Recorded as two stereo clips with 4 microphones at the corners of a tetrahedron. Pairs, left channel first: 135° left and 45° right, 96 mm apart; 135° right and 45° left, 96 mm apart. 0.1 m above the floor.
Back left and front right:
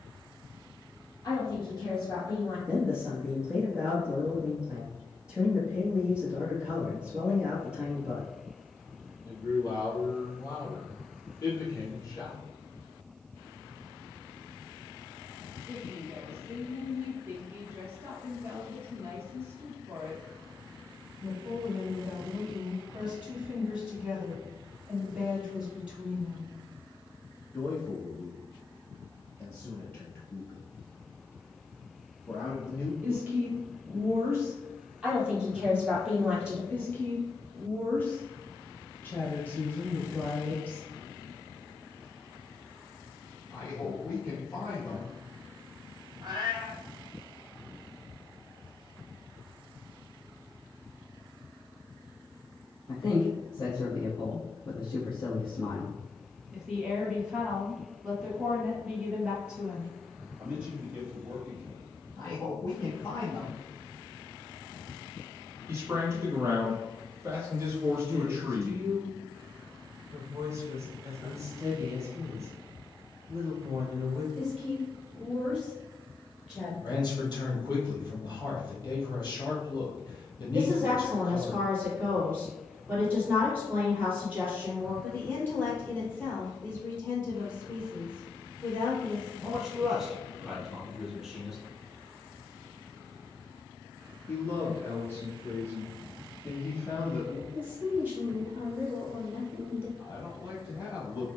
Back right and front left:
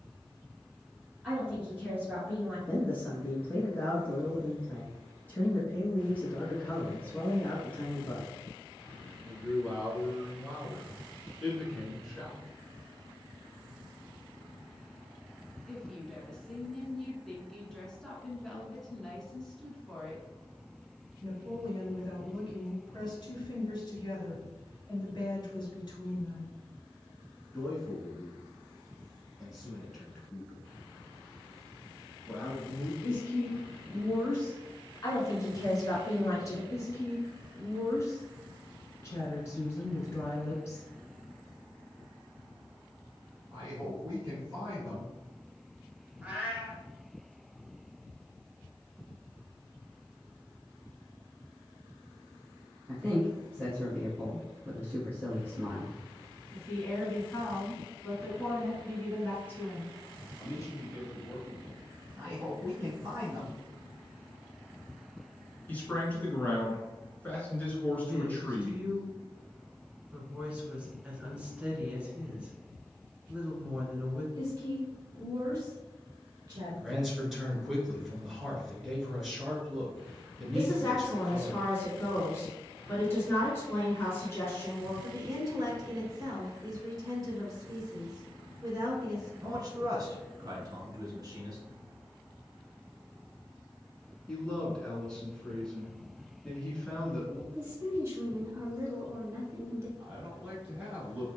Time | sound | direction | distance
1.2 | a woman speaking | 110° left | 1.7 m
2.7 | a man speaking | 105° right | 1.1 m
9.2 | a man speaking | 140° left | 1.3 m
15.7 | a woman speaking | 55° right | 1.2 m
21.2 | a woman speaking | 120° right | 2.0 m
27.5 | a man speaking | 135° left | 1.1 m
33.0 | a woman speaking | straight ahead | 1.6 m
35.0 | a woman speaking | 120° right | 1.4 m
36.7 | a woman speaking | 170° right | 1.3 m
43.5 | a man speaking | 75° left | 1.5 m
46.2 | a cat meowing | 30° right | 1.2 m
52.9 | a man speaking | 110° left | 1.8 m
56.5 | a woman speaking | 110° right | 1.5 m
60.4 | a man speaking | 105° right | 1.7 m
62.2 | a man speaking | 95° left | 1.3 m
65.7 | a man speaking | 80° right | 1.4 m
68.0 | a woman speaking | 25° right | 1.3 m
74.3 | a woman speaking | 60° left | 1.8 m
76.8 | a man speaking | 130° left | 1.7 m
80.5 | a woman speaking | 95° right | 1.8 m
85.0 | a woman speaking | 75° left | 1.6 m
89.4 | a man speaking | 40° left | 1.6 m
94.3 | a man speaking | 155° left | 1.1 m
97.5 | a woman speaking | 10° left | 1.2 m
100.0 | a man speaking | 110° left | 1.4 m